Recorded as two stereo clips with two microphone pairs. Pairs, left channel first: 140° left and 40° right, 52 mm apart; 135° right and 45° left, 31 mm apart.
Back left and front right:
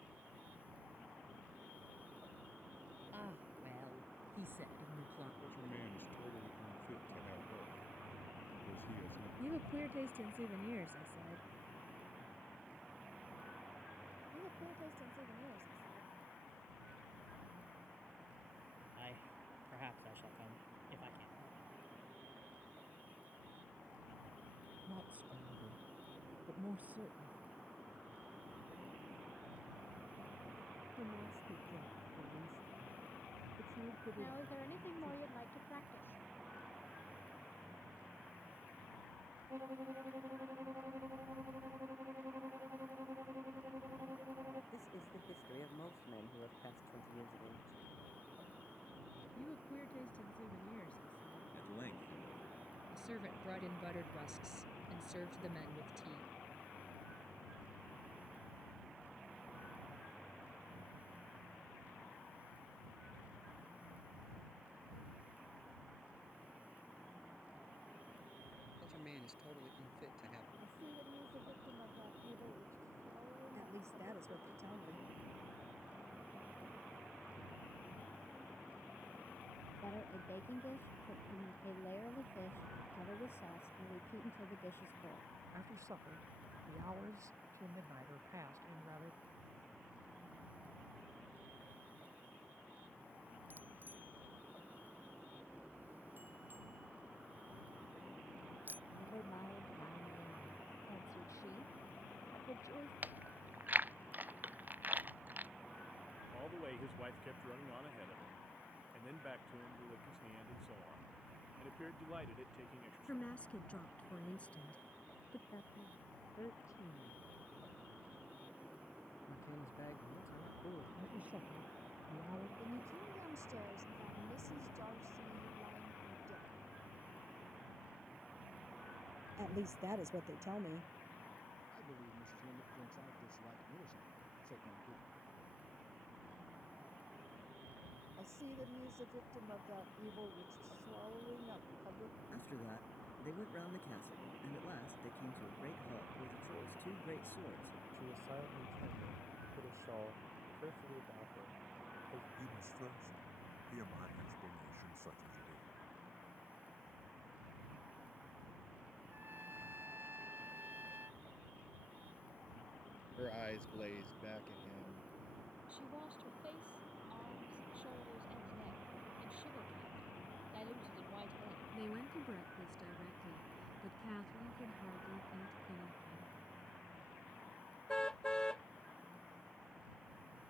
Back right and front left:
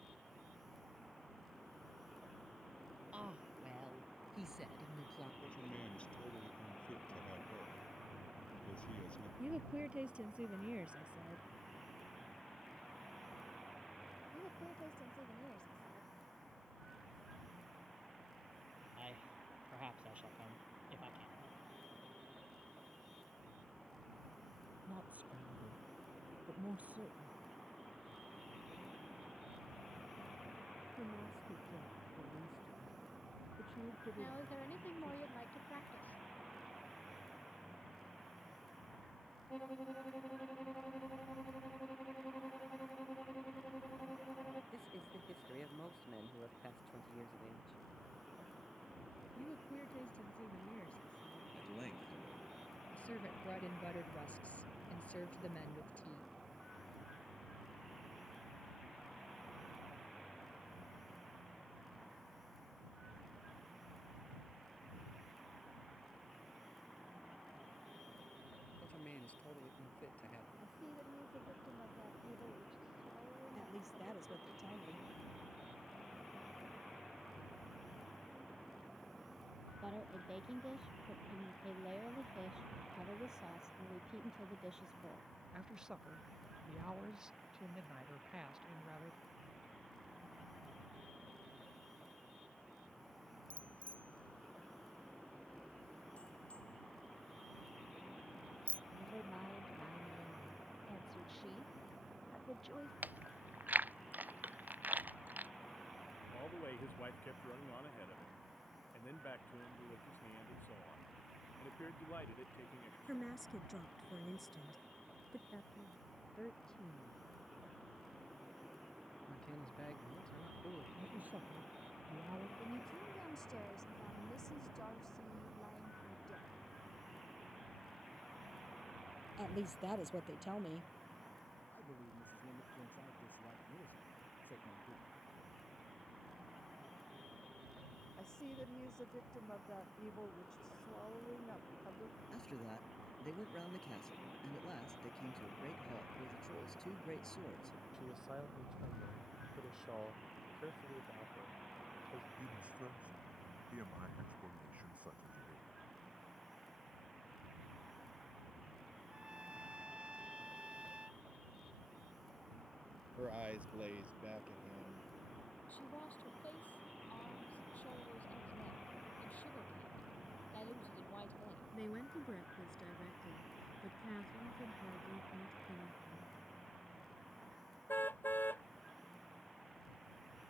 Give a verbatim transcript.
Ah, well, he said in reply. Such a man is totally unfit to have her, because he has no... You have a queer taste in souvenirs, I said. You have a queer taste in souvenirs, I said. I... Perhaps I shall come, if I can. Not splendid, but more certain. The mask of death for Winston. Now, is there anything more you'd like to practice? This is the history of most men who have passed twenty years of age. You have queer taste in souvenirs, he said. At length. A servant brought in buttered rusks and served the men with tea. Such a man is totally unfit to have. I see that he is the victim of that evil which is always... At least that is what they tell me. Butter a baking dish, put in a layer of the fish, cover with sauce, and repeat until the dish is full. After supper, the hours till midnight are passed in rather... Never mind my name, answered she. I rejoiced. All the way his wife kept running on ahead of him, and then back to him to lick his hand and so on, and appeared delighted at taking exercise. Her mask had dropped for an instant, but chapter thirteen. Montana's bag was not full. After supper, the hour... When you came downstairs and found Missus Darcy lying for dead. At least that is what they tell me. I believe Missus Limit drinks out this like medicine, said my good. I see that he is a victim of that evil which is swallowing up public... After that, they went round the castle, and at last they came to a great hall where the troll's two great swords. She was silently trembling, put a shawl carefully about her. He must first hear my explanation such as it is. Her eyes blazed back at him. She washed her face, arms, shoulders, and neck in sugar paint, diluted in white oil. They went to breakfast directly, but Catherine could hardly eat anything.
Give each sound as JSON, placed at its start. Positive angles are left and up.
{"t": 3.1, "sound": "a woman speaking", "azimuth_deg": 5}
{"t": 5.4, "sound": "a man speaking", "azimuth_deg": 180}
{"t": 9.4, "sound": "a woman speaking", "azimuth_deg": 0}
{"t": 14.3, "sound": "a woman speaking", "azimuth_deg": -75}
{"t": 19.0, "sound": "a man speaking", "azimuth_deg": 0}
{"t": 24.9, "sound": "a woman speaking", "azimuth_deg": 15}
{"t": 31.0, "sound": "a woman speaking", "azimuth_deg": -40}
{"t": 34.2, "sound": "a woman speaking", "azimuth_deg": -170}
{"t": 39.5, "sound": "a violin", "azimuth_deg": -75}
{"t": 44.7, "sound": "a man speaking", "azimuth_deg": 140}
{"t": 49.4, "sound": "a woman speaking", "azimuth_deg": -165}
{"t": 51.5, "sound": "a man speaking", "azimuth_deg": 145}
{"t": 52.9, "sound": "a woman speaking", "azimuth_deg": -115}
{"t": 68.8, "sound": "a man speaking", "azimuth_deg": -115}
{"t": 70.6, "sound": "a woman speaking", "azimuth_deg": -30}
{"t": 73.5, "sound": "a woman speaking", "azimuth_deg": -35}
{"t": 79.8, "sound": "a woman speaking", "azimuth_deg": 115}
{"t": 85.5, "sound": "a man speaking", "azimuth_deg": -25}
{"t": 93.5, "sound": "a bicycle bell", "azimuth_deg": -85}
{"t": 98.9, "sound": "a woman speaking", "azimuth_deg": 140}
{"t": 103.0, "sound": "chewing", "azimuth_deg": 15}
{"t": 106.3, "sound": "a man speaking", "azimuth_deg": -120}
{"t": 113.1, "sound": "a woman speaking", "azimuth_deg": 145}
{"t": 115.5, "sound": "a woman speaking", "azimuth_deg": 155}
{"t": 119.3, "sound": "a man speaking", "azimuth_deg": 160}
{"t": 121.0, "sound": "a man speaking", "azimuth_deg": 20}
{"t": 122.6, "sound": "a woman speaking", "azimuth_deg": -60}
{"t": 129.4, "sound": "a woman speaking", "azimuth_deg": -40}
{"t": 131.7, "sound": "a man speaking", "azimuth_deg": -150}
{"t": 138.2, "sound": "a woman speaking", "azimuth_deg": -65}
{"t": 142.3, "sound": "a man speaking", "azimuth_deg": 160}
{"t": 147.9, "sound": "a man speaking", "azimuth_deg": -30}
{"t": 152.4, "sound": "a man speaking", "azimuth_deg": 0}
{"t": 159.1, "sound": "a trumpet", "azimuth_deg": -5}
{"t": 163.2, "sound": "a man speaking", "azimuth_deg": 80}
{"t": 165.7, "sound": "a woman speaking", "azimuth_deg": -100}
{"t": 171.7, "sound": "a woman speaking", "azimuth_deg": -155}
{"t": 177.9, "sound": "a car horn", "azimuth_deg": -140}